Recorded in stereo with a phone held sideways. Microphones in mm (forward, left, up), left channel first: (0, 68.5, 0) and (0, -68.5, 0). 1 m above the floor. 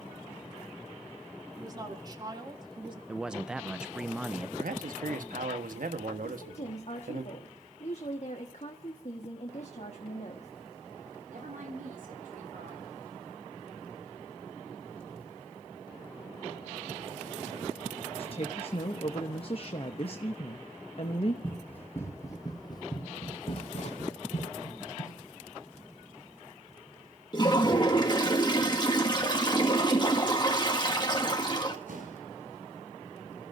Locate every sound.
1.6 s a woman speaking: 25° right (ahead or behind), 3 m; by 3.0 s 35° right (ahead or behind), 2 m
3.1 s a man speaking: 5° right (ahead or behind), 0.6 m
4.6 s a man speaking: 75° right (ahead or behind), 1.3 m
6.2 s a woman speaking: 55° left (ahead or behind), 1.5 m
11.3 s a woman speaking: 75° right (ahead or behind), 3.5 m
18.2 s a woman speaking: 45° left (ahead or behind), 0.7 m
21.4 s running footsteps: 10° left (ahead or behind), 3 m; by 25.2 s 65° left (ahead or behind), 2.5 m
27.3 s a toilet flushing: 35° left (ahead or behind), 1.8 m
31.9 s an explosion: 80° right, 7.5 m